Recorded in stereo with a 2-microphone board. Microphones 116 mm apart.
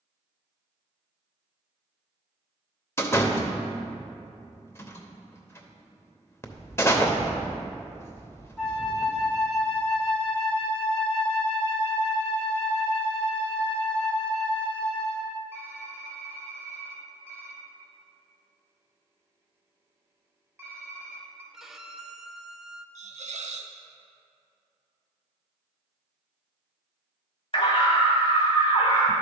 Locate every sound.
3.0 s a door slam: 20° left (ahead or behind), 0.7 m
8.6 s a flute: 5° left (ahead or behind), 1.4 m
15.5 s typing on a keyboard: 20° right (ahead or behind), 1.5 m
21.5 s a violin: 5° right (ahead or behind), 0.5 m
22.9 s a hiss: 80° right, 0.6 m
27.5 s a scream: 50° left (ahead or behind), 2 m